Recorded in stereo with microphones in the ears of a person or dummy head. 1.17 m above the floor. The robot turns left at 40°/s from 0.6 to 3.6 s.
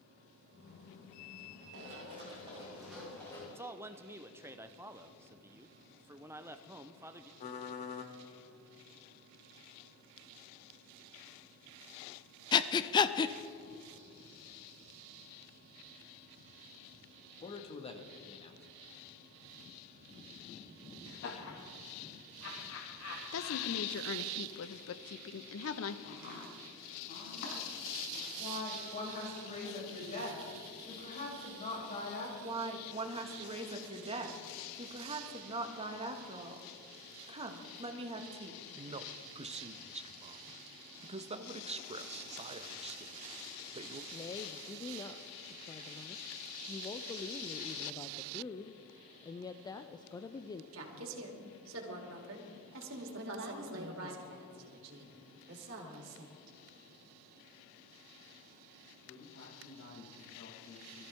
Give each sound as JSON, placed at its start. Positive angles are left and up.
{"t": 1.7, "sound": "running footsteps", "side_deg": -65, "distance_m": 6.0}
{"t": 3.5, "sound": "a man speaking", "side_deg": -15, "distance_m": 0.6}
{"t": 7.4, "sound": "typing on a keyboard", "side_deg": 40, "distance_m": 1.5}
{"t": 12.5, "sound": "breathing", "side_deg": 25, "distance_m": 0.6}
{"t": 17.4, "sound": "a man speaking", "side_deg": 25, "distance_m": 1.5}
{"t": 21.1, "sound": "laughter", "side_deg": 65, "distance_m": 1.7}
{"t": 23.3, "sound": "a woman speaking", "side_deg": 70, "distance_m": 1.0}
{"t": 26.1, "sound": "chopping", "side_deg": 50, "distance_m": 4.0}
{"t": 28.4, "sound": "a woman speaking", "side_deg": 35, "distance_m": 6.5}
{"t": 32.4, "sound": "a woman speaking", "side_deg": -30, "distance_m": 1.6}
{"t": 38.8, "sound": "a man speaking", "side_deg": -35, "distance_m": 0.7}
{"t": 44.1, "sound": "a woman speaking", "side_deg": 15, "distance_m": 0.5}
{"t": 50.7, "sound": "a woman speaking", "side_deg": -65, "distance_m": 2.5}
{"t": 53.1, "sound": "a woman speaking", "side_deg": -50, "distance_m": 3.0}
{"t": 59.1, "sound": "a man speaking", "side_deg": 70, "distance_m": 6.0}